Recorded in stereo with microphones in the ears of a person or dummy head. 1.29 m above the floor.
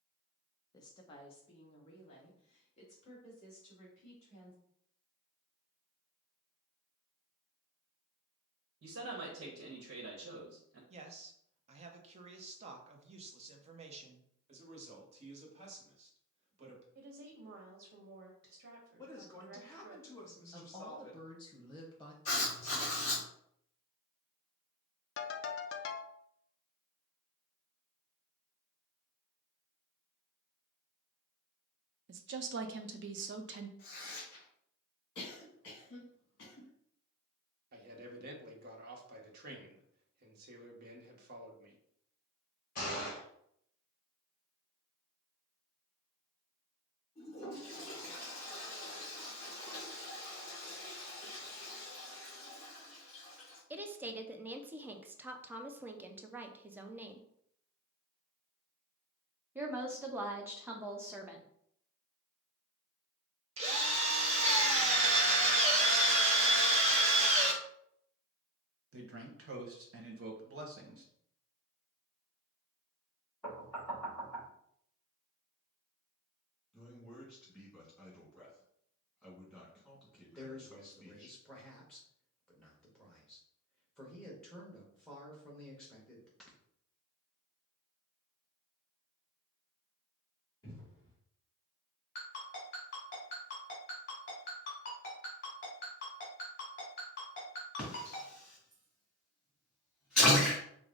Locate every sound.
0.7 s a woman speaking: 15° left (ahead or behind), 0.6 m; by 4.5 s 35° left (ahead or behind), 2.5 m
8.8 s a man speaking: 75° right (ahead or behind), 1.1 m
10.9 s a man speaking: 30° right (ahead or behind), 0.7 m
14.5 s a man speaking: 35° right (ahead or behind), 1.3 m
16.9 s a woman speaking: 55° right (ahead or behind), 1.5 m
19.0 s a woman speaking: 10° left (ahead or behind), 0.9 m
20.5 s a woman speaking: 20° left (ahead or behind), 0.9 m
22.2 s writing: 35° left (ahead or behind), 1.8 m
25.2 s a ringtone: 70° left (ahead or behind), 0.5 m
32.1 s a woman speaking: 65° right (ahead or behind), 0.5 m
33.8 s tearing paper: 55° left (ahead or behind), 1.3 m
35.1 s a cough: 55° left (ahead or behind), 1.7 m
37.7 s a man speaking: 50° right (ahead or behind), 1.1 m
42.8 s a gunshot: 40° left (ahead or behind), 1.7 m
47.1 s a toilet flushing: 25° left (ahead or behind), 2 m
53.7 s a woman speaking: 5° right (ahead or behind), 0.5 m
59.5 s a woman speaking: 15° right (ahead or behind), 0.6 m
63.6 s a drill: 35° right (ahead or behind), 0.9 m
68.9 s a man speaking: 70° right (ahead or behind), 1.0 m
73.4 s knocking: 15° left (ahead or behind), 2.5 m
76.7 s a man speaking: centre (ahead or behind), 1.6 m
80.3 s a man speaking: centre (ahead or behind), 1.1 m
86.4 s snoring: centre (ahead or behind), 0.7 m
90.6 s a cupboard door: 20° left (ahead or behind), 1.8 m
92.2 s a ringtone: 45° left (ahead or behind), 1.7 m
97.8 s a splash: 5° left (ahead or behind), 2 m